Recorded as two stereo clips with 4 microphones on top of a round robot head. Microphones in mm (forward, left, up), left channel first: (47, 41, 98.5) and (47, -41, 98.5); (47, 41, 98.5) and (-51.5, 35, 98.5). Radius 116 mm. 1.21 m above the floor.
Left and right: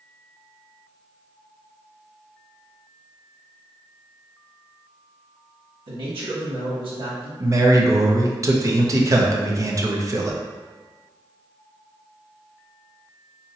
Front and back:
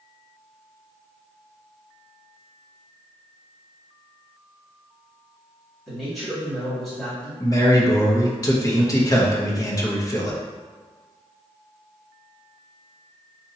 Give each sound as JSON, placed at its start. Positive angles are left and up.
{"t": 5.9, "sound": "a man speaking", "azimuth_deg": -85, "distance_m": 1.8}
{"t": 7.4, "sound": "a man speaking", "azimuth_deg": -45, "distance_m": 0.9}